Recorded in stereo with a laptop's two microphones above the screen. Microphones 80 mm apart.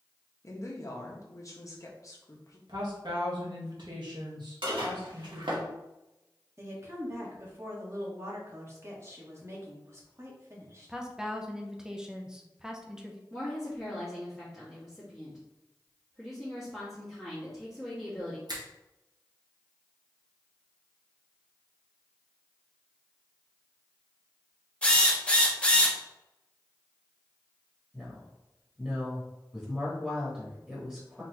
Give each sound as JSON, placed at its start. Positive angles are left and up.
{"t": 0.4, "sound": "a woman speaking", "side_deg": 40, "distance_m": 1.2}
{"t": 2.7, "sound": "a woman speaking", "side_deg": -60, "distance_m": 1.6}
{"t": 4.6, "sound": "dishes clattering", "side_deg": -80, "distance_m": 1.5}
{"t": 6.6, "sound": "a woman speaking", "side_deg": -35, "distance_m": 1.7}
{"t": 10.9, "sound": "a woman speaking", "side_deg": -5, "distance_m": 0.6}
{"t": 13.3, "sound": "a woman speaking", "side_deg": 0, "distance_m": 2.0}
{"t": 18.5, "sound": "a finger snap", "side_deg": -50, "distance_m": 0.9}
{"t": 24.8, "sound": "a drill", "side_deg": 15, "distance_m": 1.0}
{"t": 27.9, "sound": "a woman speaking", "side_deg": -10, "distance_m": 1.2}